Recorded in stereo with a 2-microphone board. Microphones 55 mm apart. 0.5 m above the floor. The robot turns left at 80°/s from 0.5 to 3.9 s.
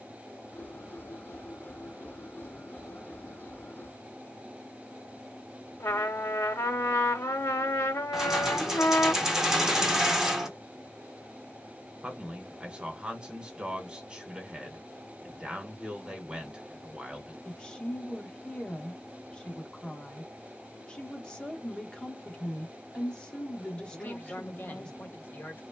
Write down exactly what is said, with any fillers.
Suddenly, I saw Hansen's dogs shoot ahead, and downhill they went at a wild pace. If she were here, she would cry. She would certainly comfort me and soothe the destruction. Read his arm again. He's pointing to the arch.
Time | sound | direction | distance
5.8 | a trumpet | 65° left (ahead or behind) | 0.8 m
8.1 | keys jangling | 5° right (ahead or behind) | 0.9 m
12.0 | a man speaking | 20° right (ahead or behind) | 1.2 m
17.4 | a woman speaking | 20° left (ahead or behind) | 0.8 m
23.9 | a man speaking | 40° left (ahead or behind) | 0.9 m